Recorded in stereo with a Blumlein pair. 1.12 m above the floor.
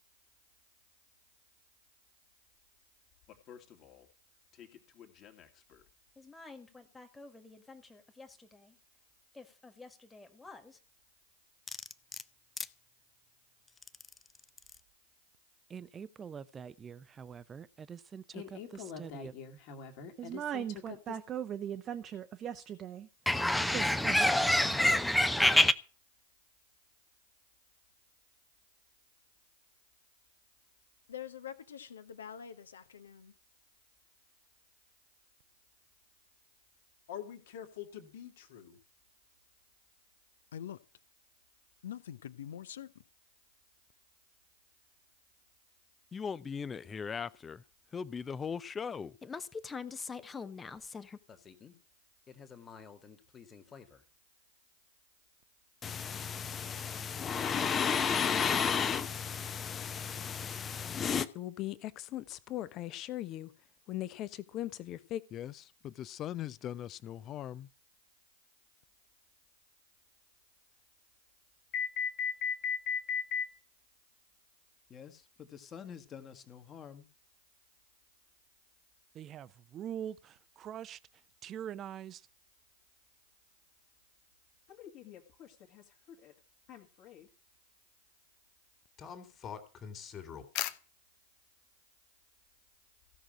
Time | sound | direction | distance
3.3 | a man speaking | 35° left | 2.5 m
6.2 | a woman speaking | 10° left | 1.9 m
11.7 | cutlery clinking | 15° left | 0.5 m
15.7 | a woman speaking | 20° right | 0.7 m
18.3 | a woman speaking | 40° left | 2.5 m
20.2 | a woman speaking | 30° right | 0.9 m
23.3 | a bird | 5° left | 0.7 m
31.1 | a woman speaking | 70° left | 1.5 m
37.1 | a man speaking | 55° left | 2 m
40.5 | a man speaking | 60° left | 0.8 m
46.1 | a man speaking | 20° left | 0.6 m
49.2 | a woman speaking | 15° left | 0.8 m
51.3 | a man speaking | 20° left | 2 m
55.8 | breathing | 20° left | 0.9 m
61.4 | a woman speaking | 35° left | 0.9 m
65.3 | a man speaking | 30° left | 0.6 m
71.7 | an alarm | 30° left | 2.0 m
74.9 | a man speaking | 25° left | 1.8 m
79.2 | a man speaking | 30° right | 0.7 m
84.7 | a woman speaking | 40° left | 2 m
89.0 | a man speaking | 25° left | 2.5 m
90.5 | a camera shutter | 40° left | 1.0 m